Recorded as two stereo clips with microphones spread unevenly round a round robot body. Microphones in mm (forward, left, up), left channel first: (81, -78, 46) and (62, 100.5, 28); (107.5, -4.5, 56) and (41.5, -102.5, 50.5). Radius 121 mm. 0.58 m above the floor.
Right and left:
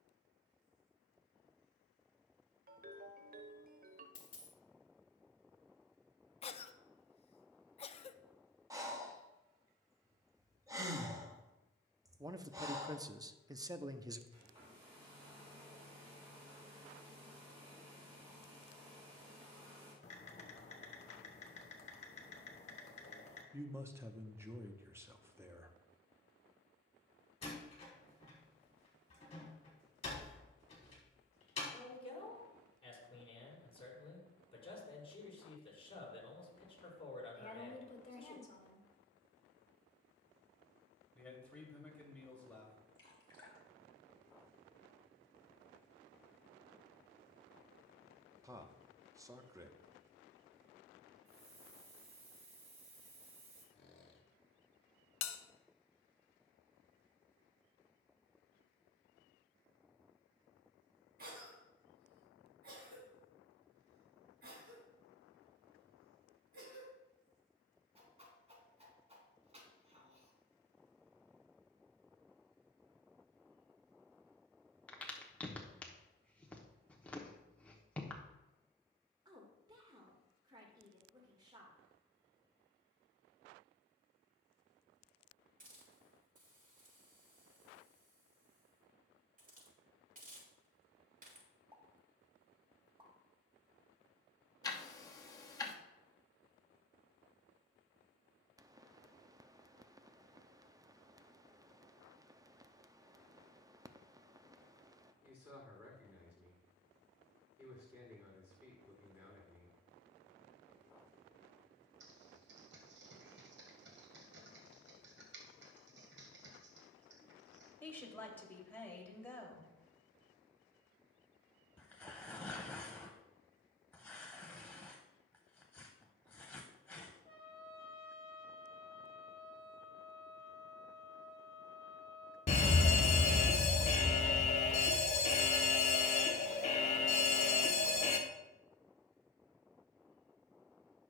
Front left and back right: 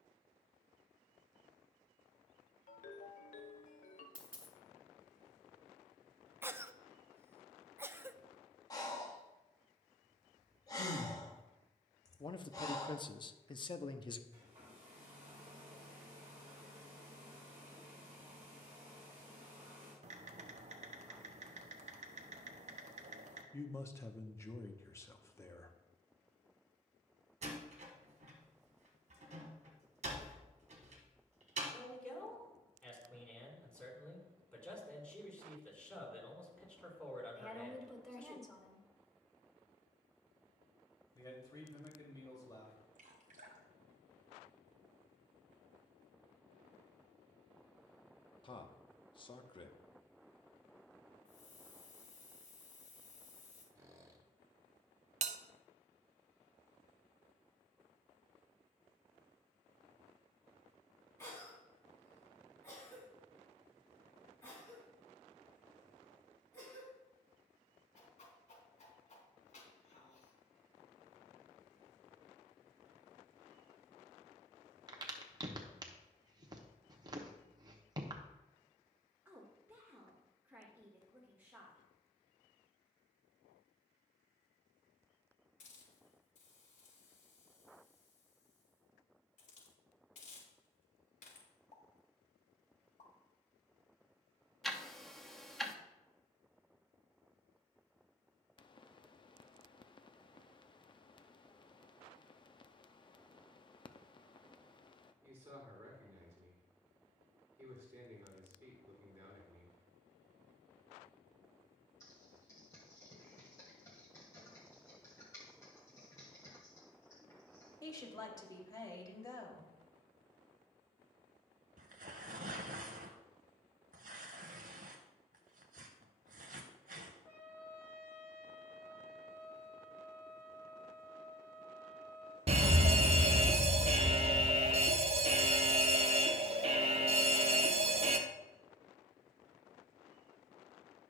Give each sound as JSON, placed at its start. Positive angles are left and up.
{"t": 2.7, "sound": "a ringtone", "azimuth_deg": 55, "distance_m": 1.1}
{"t": 4.2, "sound": "a dropped coin", "azimuth_deg": -45, "distance_m": 2.5}
{"t": 6.4, "sound": "a cough", "azimuth_deg": -90, "distance_m": 0.6}
{"t": 8.7, "sound": "breathing", "azimuth_deg": 65, "distance_m": 1.3}
{"t": 12.2, "sound": "a man speaking", "azimuth_deg": 50, "distance_m": 0.7}
{"t": 14.3, "sound": "a hair dryer", "azimuth_deg": 165, "distance_m": 4.0}
{"t": 20.0, "sound": "typing on a keyboard", "azimuth_deg": -145, "distance_m": 0.9}
{"t": 23.5, "sound": "a man speaking", "azimuth_deg": 80, "distance_m": 0.9}
{"t": 27.4, "sound": "a door slam", "azimuth_deg": -150, "distance_m": 1.7}
{"t": 31.6, "sound": "a man speaking", "azimuth_deg": -25, "distance_m": 5.0}
{"t": 37.4, "sound": "a woman speaking", "azimuth_deg": -35, "distance_m": 3.5}
{"t": 41.1, "sound": "a man speaking", "azimuth_deg": 0, "distance_m": 3.0}
{"t": 43.0, "sound": "dripping", "azimuth_deg": -160, "distance_m": 1.3}
{"t": 48.4, "sound": "a man speaking", "azimuth_deg": 40, "distance_m": 1.1}
{"t": 51.2, "sound": "a hiss", "azimuth_deg": 70, "distance_m": 3.0}
{"t": 53.8, "sound": "a squeak", "azimuth_deg": -65, "distance_m": 1.6}
{"t": 55.2, "sound": "a bell", "azimuth_deg": -105, "distance_m": 0.7}
{"t": 61.2, "sound": "a cough", "azimuth_deg": 125, "distance_m": 2.0}
{"t": 68.0, "sound": "a whoosh", "azimuth_deg": 40, "distance_m": 3.0}
{"t": 74.9, "sound": "a crack", "azimuth_deg": -170, "distance_m": 0.9}
{"t": 79.2, "sound": "a woman speaking", "azimuth_deg": 165, "distance_m": 1.7}
{"t": 85.6, "sound": "a hiss", "azimuth_deg": 55, "distance_m": 4.5}
{"t": 91.7, "sound": "a pop", "azimuth_deg": 35, "distance_m": 1.7}
{"t": 94.6, "sound": "ticking", "azimuth_deg": -40, "distance_m": 1.3}
{"t": 98.6, "sound": "a pop", "azimuth_deg": 50, "distance_m": 0.6}
{"t": 105.2, "sound": "a man speaking", "azimuth_deg": 170, "distance_m": 2.5}
{"t": 112.0, "sound": "typing on a keyboard", "azimuth_deg": 130, "distance_m": 1.8}
{"t": 117.8, "sound": "a woman speaking", "azimuth_deg": -5, "distance_m": 3.0}
{"t": 121.8, "sound": "tearing paper", "azimuth_deg": -165, "distance_m": 0.6}
{"t": 127.2, "sound": "a trumpet", "azimuth_deg": -20, "distance_m": 5.0}
{"t": 132.5, "sound": "an alarm", "azimuth_deg": -140, "distance_m": 0.9}